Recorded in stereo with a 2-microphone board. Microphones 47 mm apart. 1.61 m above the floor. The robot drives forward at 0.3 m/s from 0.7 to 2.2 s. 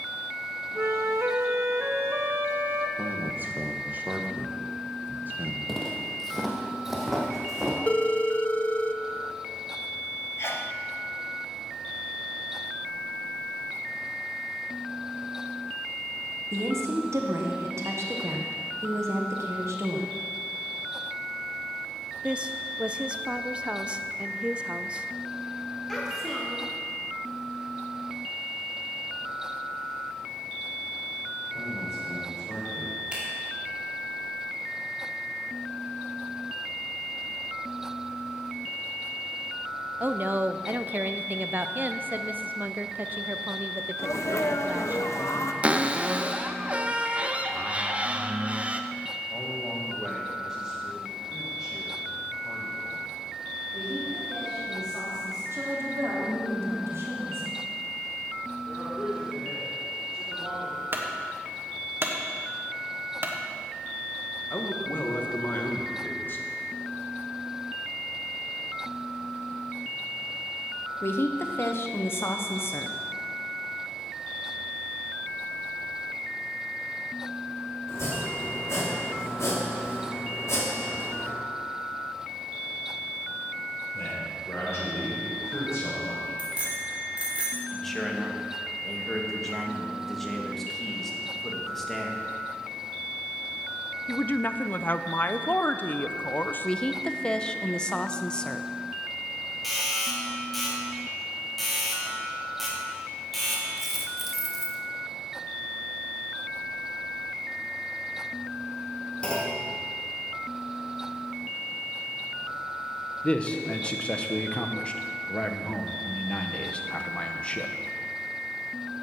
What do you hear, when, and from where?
0.8 s a flute: 70° right (ahead or behind), 0.9 m; by 2.9 s 55° right (ahead or behind), 1.0 m
3.0 s a man speaking: 40° right (ahead or behind), 1.3 m
5.7 s footsteps: 10° left (ahead or behind), 2 m; by 7.8 s centre (ahead or behind), 4.5 m
7.9 s a phone ringing: 30° left (ahead or behind), 0.5 m
10.4 s a sneeze: 60° left (ahead or behind), 1.2 m
16.5 s a woman speaking: 75° right (ahead or behind), 1.3 m
22.2 s a woman speaking: 20° right (ahead or behind), 0.5 m
25.9 s a child speaking: 5° left (ahead or behind), 1.5 m
31.5 s a man speaking: 65° left (ahead or behind), 5 m
33.1 s a finger snap: 20° right (ahead or behind), 3.5 m
40.0 s a woman speaking: 40° right (ahead or behind), 0.5 m
44.0 s a sneeze: 85° left, 1.2 m
45.6 s a cupboard door: 25° right (ahead or behind), 0.7 m
49.3 s a man speaking: centre (ahead or behind), 1.7 m
53.7 s a woman speaking: 10° right (ahead or behind), 3 m
55.5 s a woman speaking: 65° right (ahead or behind), 3.5 m
58.7 s a man speaking: 25° left (ahead or behind), 5.5 m
60.9 s a clunk: 50° right (ahead or behind), 1.4 m
64.5 s a man speaking: 45° left (ahead or behind), 1.6 m
71.0 s a woman speaking: 55° left (ahead or behind), 0.7 m
77.9 s chopping: 85° left, 4 m
83.9 s a man speaking: 65° left (ahead or behind), 6 m
86.4 s a bicycle bell: 25° right (ahead or behind), 3 m
87.7 s a man speaking: 5° left (ahead or behind), 2 m
94.1 s a woman speaking: 45° left (ahead or behind), 0.5 m
96.6 s a woman speaking: 20° left (ahead or behind), 0.7 m
99.6 s a doorbell: centre (ahead or behind), 3 m
103.8 s a dropped coin: centre (ahead or behind), 2.5 m
109.2 s a clunk: 20° left (ahead or behind), 2 m
113.2 s a man speaking: 25° left (ahead or behind), 1.1 m